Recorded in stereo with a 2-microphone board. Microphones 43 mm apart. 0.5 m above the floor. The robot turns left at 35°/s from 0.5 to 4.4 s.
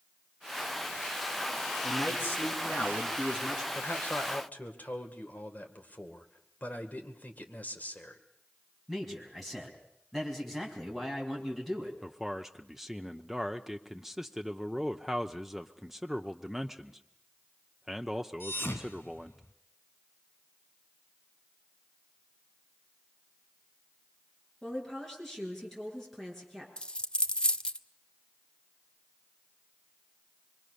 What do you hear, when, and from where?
1.8 s a man speaking: 85° left, 5.5 m; by 3.6 s 20° left, 5.5 m
3.8 s a man speaking: 55° left (ahead or behind), 2 m; by 8.2 s 45° left (ahead or behind), 2 m
8.9 s a man speaking: centre (ahead or behind), 4.5 m
12.0 s a man speaking: 10° right (ahead or behind), 0.8 m
18.4 s a thud: 70° left (ahead or behind), 2.5 m
24.6 s a woman speaking: 10° left (ahead or behind), 7 m
26.8 s a dropped coin: 25° left (ahead or behind), 0.8 m